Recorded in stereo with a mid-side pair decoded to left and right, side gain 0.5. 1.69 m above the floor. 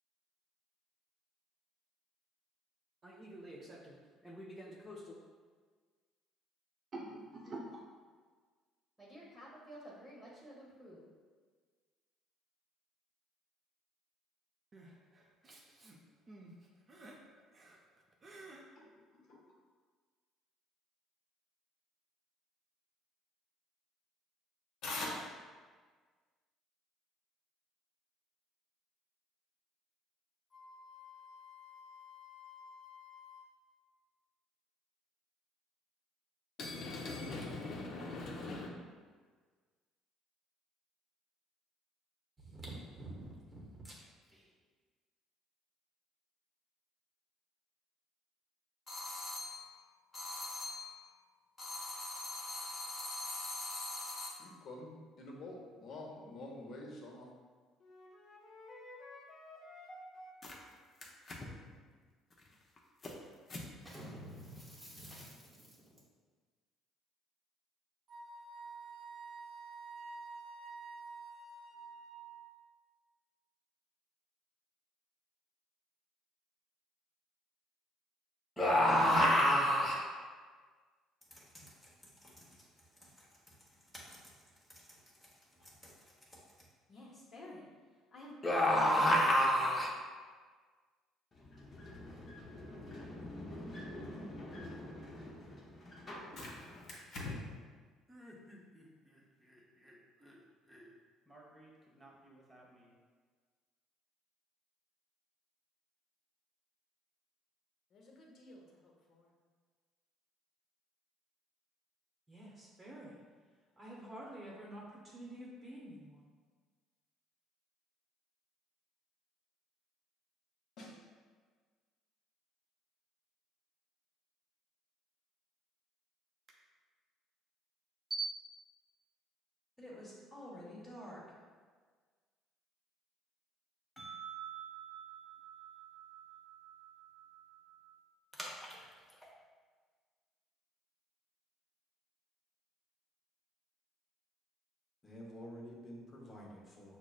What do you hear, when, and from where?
3.0 s a man speaking: 50° right, 0.9 m; by 5.1 s 45° left, 0.7 m
6.9 s a rattle: 40° right, 0.8 m
9.0 s a woman speaking: 20° right, 1.1 m
14.7 s crying: 35° right, 0.5 m
18.8 s a rattle: 60° left, 1.0 m
24.8 s tearing paper: 70° left, 0.8 m
30.5 s a flute: 35° left, 0.8 m
36.6 s a bell: 55° left, 0.6 m
42.4 s chewing: 25° right, 0.9 m
44.2 s whispering: straight ahead, 0.9 m
48.9 s a doorbell: 30° left, 1.2 m
54.4 s a man speaking: 50° left, 0.9 m
57.8 s a flute: 40° left, 0.7 m
60.4 s tearing paper: 30° left, 0.7 m
63.8 s an explosion: 10° right, 0.9 m
68.1 s a flute: 55° right, 0.6 m
78.6 s a scream: straight ahead, 1.6 m
81.2 s typing on a keyboard: 5° left, 1.0 m
86.9 s a woman speaking: 45° left, 0.9 m
88.4 s a scream: 20° left, 0.7 m
91.3 s a sliding door: 30° left, 0.8 m
96.4 s tearing paper: 55° left, 1.4 m
98.1 s laughter: 10° right, 0.8 m
101.2 s a man speaking: 20° right, 1.1 m
107.9 s a woman speaking: 50° left, 0.9 m
112.3 s a woman speaking: 30° right, 0.9 m
120.8 s a snare drum: 60° left, 1.0 m
126.5 s a finger snap: 50° right, 0.6 m
128.1 s a camera shutter: 20° right, 0.8 m
129.8 s a woman speaking: 5° right, 1.3 m
134.0 s a bell: 15° left, 1.4 m
138.3 s a splash: straight ahead, 0.7 m
145.0 s a man speaking: 30° left, 0.9 m